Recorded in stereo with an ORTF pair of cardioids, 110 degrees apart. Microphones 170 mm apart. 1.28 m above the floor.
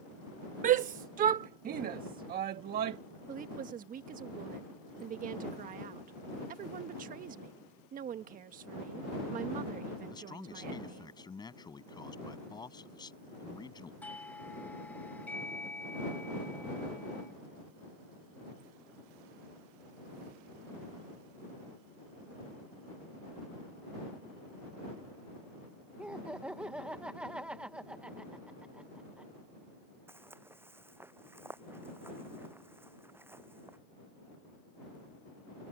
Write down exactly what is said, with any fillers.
Mister Penis, I'd like... Philippe was as weak as a woman and began to cry out. Everyone betrays me. No one cares for me. My mother even the joins my enemy. The strongest effects are naturally caused by bosses and regional...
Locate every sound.
0.6 s a shout: 50° right; by 3.0 s 65° right
3.3 s a woman speaking: 55° right
10.1 s a man speaking: 25° left
14.0 s a doorbell: 10° left
26.0 s laughter: 10° right
30.1 s footsteps: 15° right